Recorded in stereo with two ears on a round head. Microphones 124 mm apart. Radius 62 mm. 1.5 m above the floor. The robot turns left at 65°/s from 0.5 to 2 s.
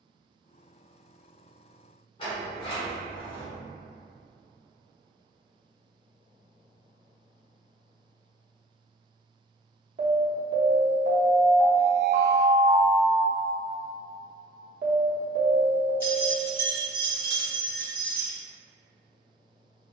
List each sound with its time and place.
2.2 s a sliding door: 40° left (ahead or behind), 0.8 m
10.0 s an alarm: 50° right (ahead or behind), 0.8 m
16.0 s keys jangling: 15° left (ahead or behind), 1.0 m